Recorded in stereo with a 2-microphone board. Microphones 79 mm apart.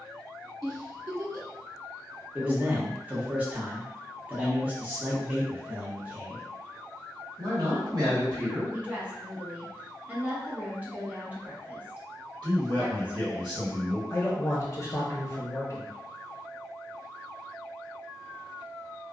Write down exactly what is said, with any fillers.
It was then, for the first time, that I noticed a slight vapor filling the cave. "Knock, knock. May I have a peer?" He dressed moodily and left the room to go down to breakfast. "Do let me get you something to—" "I don't want it to stop you from working."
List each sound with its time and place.
0.6 s a giggle: 50° right (ahead or behind), 1.2 m
2.4 s a man speaking: 20° right (ahead or behind), 0.8 m
7.4 s a man speaking: 60° right (ahead or behind), 1.5 m
8.7 s a woman speaking: 20° right (ahead or behind), 1.0 m
12.4 s a man speaking: 65° right (ahead or behind), 1.7 m
14.1 s a man speaking: 35° left (ahead or behind), 0.9 m